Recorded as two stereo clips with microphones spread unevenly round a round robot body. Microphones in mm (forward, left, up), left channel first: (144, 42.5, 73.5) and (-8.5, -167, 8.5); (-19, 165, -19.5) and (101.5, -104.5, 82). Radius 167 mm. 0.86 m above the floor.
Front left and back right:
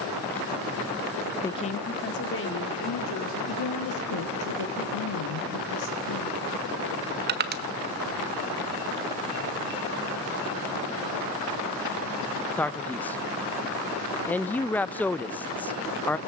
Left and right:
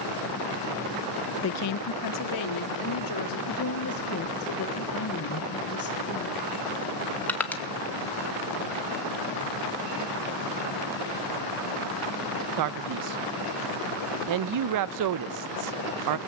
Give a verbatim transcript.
They came from Pennsylvania and New Jersey to do this purchase for the Union House. Socrates. And you rhapsodists are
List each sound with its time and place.
1.4 s a woman speaking: 145° left, 0.5 m; by 3.4 s 110° left, 3.5 m
3.5 s a woman speaking: 85° left, 1.7 m
7.3 s crushing: 170° right, 0.9 m
12.6 s a man speaking: 45° right, 0.6 m